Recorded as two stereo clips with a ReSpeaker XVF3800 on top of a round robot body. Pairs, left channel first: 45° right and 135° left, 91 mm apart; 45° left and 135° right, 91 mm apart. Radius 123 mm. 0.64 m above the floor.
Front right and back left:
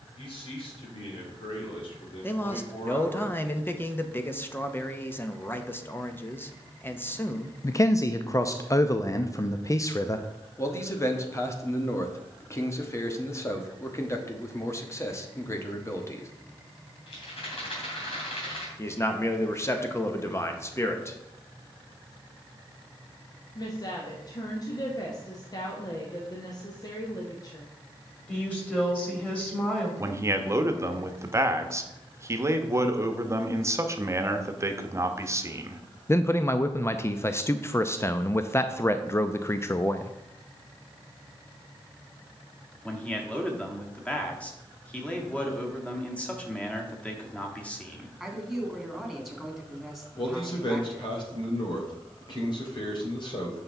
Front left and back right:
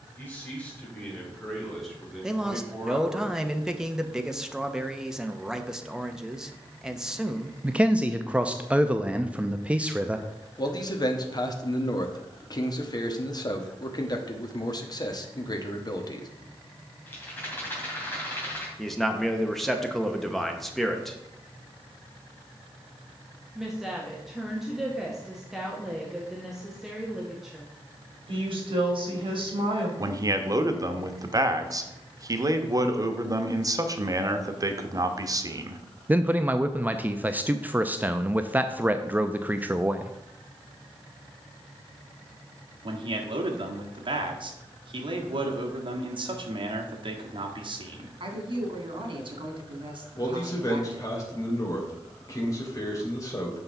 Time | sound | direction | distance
0.2 | a man speaking | 25° right | 3.5 m
2.2 | a man speaking | 60° right | 0.9 m
7.6 | a man speaking | 65° right | 0.6 m
10.6 | a man speaking | 10° left | 1.3 m
17.1 | a rattle | 25° right | 2.5 m
18.8 | a man speaking | 40° right | 1.0 m
23.6 | a woman speaking | 50° right | 1.4 m
28.3 | a woman speaking | 120° right | 3 m
30.0 | a man speaking | 175° right | 1.0 m
36.1 | a man speaking | 80° right | 0.5 m
42.8 | a man speaking | 120° right | 1.6 m
48.2 | a man speaking | 135° right | 2 m
50.2 | a man speaking | 10° right | 2.5 m